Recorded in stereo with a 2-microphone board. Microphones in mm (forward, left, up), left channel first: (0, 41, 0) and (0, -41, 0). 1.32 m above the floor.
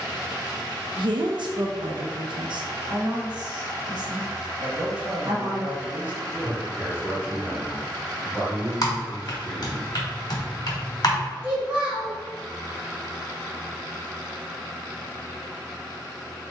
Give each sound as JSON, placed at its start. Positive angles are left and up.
{"t": 1.0, "sound": "a woman speaking", "side_deg": -70, "distance_m": 0.5}
{"t": 2.9, "sound": "a woman speaking", "side_deg": -60, "distance_m": 1.1}
{"t": 4.6, "sound": "a man speaking", "side_deg": -20, "distance_m": 0.9}
{"t": 6.4, "sound": "a man speaking", "side_deg": -10, "distance_m": 2.0}
{"t": 8.8, "sound": "typing on a keyboard", "side_deg": 50, "distance_m": 0.9}
{"t": 11.4, "sound": "a child speaking", "side_deg": -15, "distance_m": 1.5}